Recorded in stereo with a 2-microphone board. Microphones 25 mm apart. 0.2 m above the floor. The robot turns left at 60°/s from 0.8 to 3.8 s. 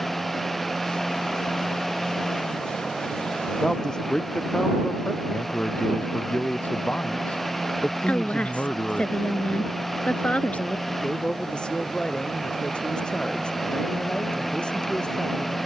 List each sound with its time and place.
3.6 s a man speaking: 20° left (ahead or behind); by 5.1 s 30° left (ahead or behind)
5.2 s a man speaking: 85° left
8.1 s a woman speaking: 65° left (ahead or behind)
10.9 s a man speaking: 40° left (ahead or behind)